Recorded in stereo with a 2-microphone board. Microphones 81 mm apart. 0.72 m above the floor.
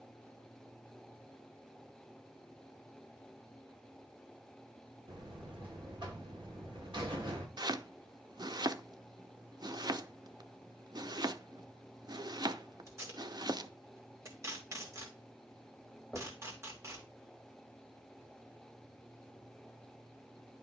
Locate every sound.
5.1 s a buzzer: 70° right (ahead or behind), 1.7 m
7.6 s chopping: 55° right (ahead or behind), 0.5 m
12.9 s tape being pulled: 35° right (ahead or behind), 2.5 m
16.1 s knocking: 5° right (ahead or behind), 1.8 m